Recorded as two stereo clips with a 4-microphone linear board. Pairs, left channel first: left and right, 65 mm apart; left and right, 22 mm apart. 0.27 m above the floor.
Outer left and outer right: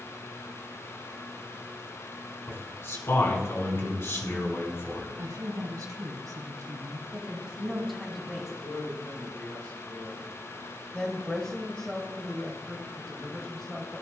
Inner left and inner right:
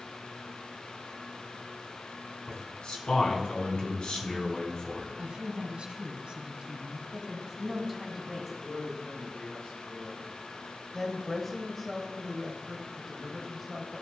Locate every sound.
2.5 s a man speaking: 45° left (ahead or behind), 2.5 m
5.2 s a woman speaking: 55° right (ahead or behind), 1.6 m
7.1 s a woman speaking: 5° right (ahead or behind), 2.5 m
8.6 s a man speaking: 65° left (ahead or behind), 4 m
10.9 s a woman speaking: 10° left (ahead or behind), 1.1 m